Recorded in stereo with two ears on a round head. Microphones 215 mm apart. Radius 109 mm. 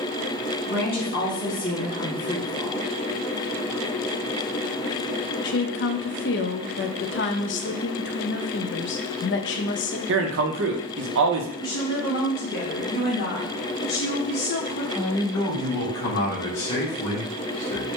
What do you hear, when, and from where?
0.7 s a woman speaking: 35° left (ahead or behind), 2 m
5.4 s a woman speaking: 50° left (ahead or behind), 0.6 m
10.1 s a man speaking: 55° right (ahead or behind), 0.7 m
11.6 s a woman speaking: 55° left (ahead or behind), 1.1 m
14.9 s a man speaking: 50° left (ahead or behind), 1.9 m